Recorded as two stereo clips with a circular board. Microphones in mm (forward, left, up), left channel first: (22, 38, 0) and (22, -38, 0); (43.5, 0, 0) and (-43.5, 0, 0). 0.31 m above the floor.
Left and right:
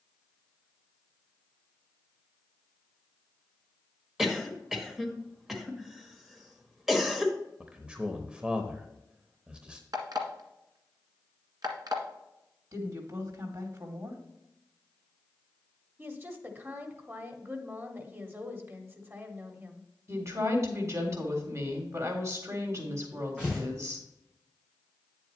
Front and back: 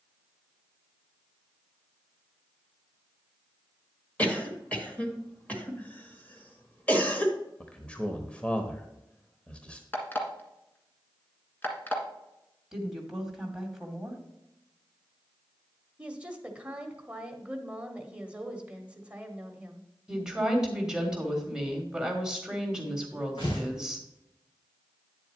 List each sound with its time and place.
4.2 s a cough: 20° right, 1.4 m
7.6 s a man speaking: 45° right, 0.9 m
9.9 s an alarm clock: 65° right, 1.7 m
12.7 s a woman speaking: 100° right, 1.9 m
16.0 s a woman speaking: 115° right, 1.3 m
20.1 s a woman speaking: 100° right, 1.9 m
23.4 s tearing paper: 15° right, 4 m